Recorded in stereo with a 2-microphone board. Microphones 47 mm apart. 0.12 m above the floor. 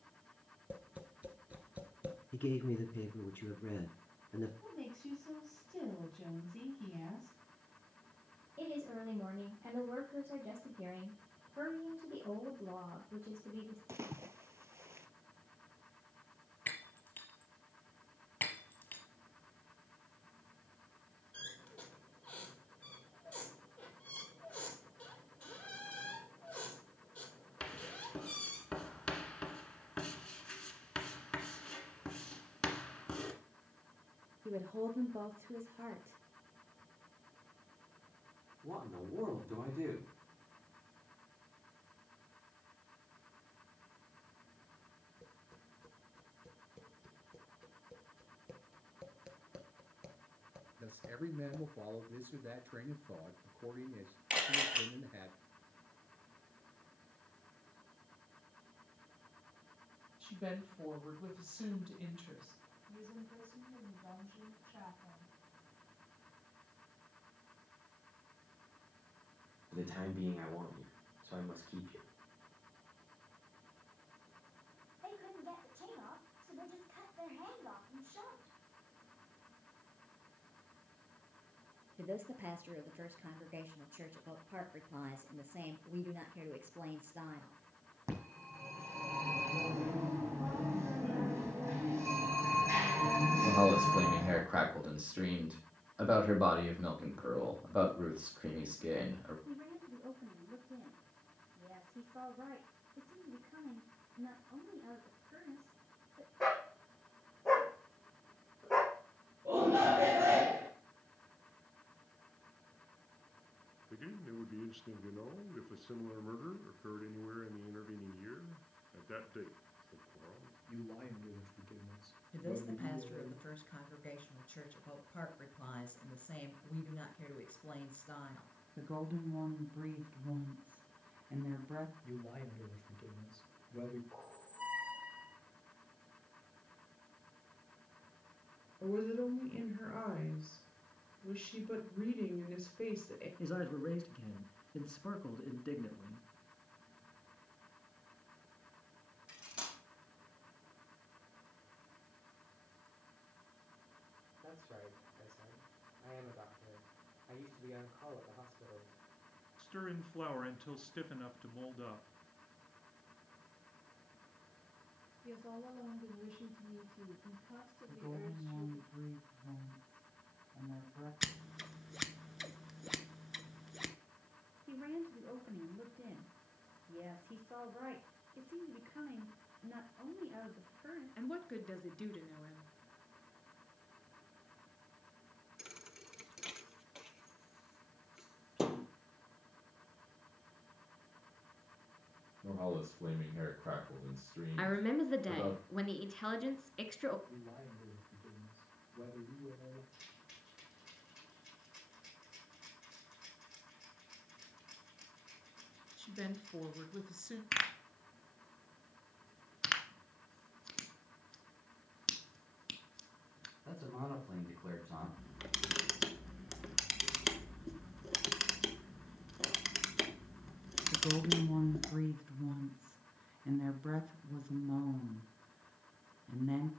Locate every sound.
0.7 s tapping: 30° right (ahead or behind), 1.7 m
2.3 s a man speaking: 35° left (ahead or behind), 1.3 m
4.6 s a woman speaking: centre (ahead or behind), 3.5 m
8.6 s a woman speaking: 40° right (ahead or behind), 4 m
13.9 s a splash: 70° right (ahead or behind), 0.7 m
16.7 s breaking glass: 40° left (ahead or behind), 1.5 m
21.3 s a squeak: 25° left (ahead or behind), 2.5 m
27.6 s writing: 20° left (ahead or behind), 1.7 m
34.5 s a woman speaking: 55° right (ahead or behind), 1.9 m
38.6 s a man speaking: 55° right (ahead or behind), 5.5 m
45.2 s tapping: 15° right (ahead or behind), 2 m
50.8 s a man speaking: 40° right (ahead or behind), 1.4 m
54.3 s a camera shutter: 20° right (ahead or behind), 3 m
60.2 s a woman speaking: 15° right (ahead or behind), 4 m
62.9 s a woman speaking: 50° right (ahead or behind), 7 m
69.7 s a man speaking: 40° right (ahead or behind), 4 m
75.0 s a woman speaking: 55° right (ahead or behind), 6.5 m
82.0 s a woman speaking: 40° right (ahead or behind), 1.9 m
88.1 s a phone ringing: 75° right (ahead or behind), 4.5 m
93.4 s a man speaking: 25° right (ahead or behind), 4 m
99.5 s a woman speaking: 75° right (ahead or behind), 4 m
106.4 s a dog barking: 5° left (ahead or behind), 3 m
109.5 s a shout: 60° right (ahead or behind), 3 m
113.9 s a man speaking: centre (ahead or behind), 1.2 m
120.7 s a man speaking: 5° left (ahead or behind), 2 m
122.3 s a woman speaking: 30° left (ahead or behind), 1.8 m
128.8 s a woman speaking: 30° right (ahead or behind), 2.5 m
132.0 s a man speaking: 10° left (ahead or behind), 2.5 m
134.1 s a squeak: 25° right (ahead or behind), 0.6 m
138.8 s a woman speaking: 5° left (ahead or behind), 2.5 m
143.4 s a man speaking: 20° left (ahead or behind), 1.3 m
149.3 s cutlery clinking: 25° right (ahead or behind), 3.5 m
154.4 s a man speaking: 60° right (ahead or behind), 4 m
159.6 s a man speaking: 15° left (ahead or behind), 1.2 m
165.2 s a woman speaking: 15° right (ahead or behind), 1.9 m
167.9 s a woman speaking: 40° right (ahead or behind), 6 m
171.2 s scissors: 5° right (ahead or behind), 0.7 m
174.7 s a woman speaking: 45° right (ahead or behind), 2.5 m
181.2 s a woman speaking: 15° left (ahead or behind), 1.4 m
185.6 s a thud: 10° right (ahead or behind), 0.7 m
192.4 s a man speaking: 60° right (ahead or behind), 4 m
194.6 s a woman speaking: 10° left (ahead or behind), 1.4 m
197.3 s a man speaking: 45° right (ahead or behind), 6 m
199.9 s a rattle: 15° right (ahead or behind), 5 m
206.0 s a woman speaking: 10° right (ahead or behind), 1.5 m
207.5 s a pop: 10° left (ahead or behind), 1.4 m
213.7 s a man speaking: 50° right (ahead or behind), 6.5 m
215.2 s a camera shutter: 5° right (ahead or behind), 1.0 m
220.9 s a woman speaking: 15° right (ahead or behind), 1.7 m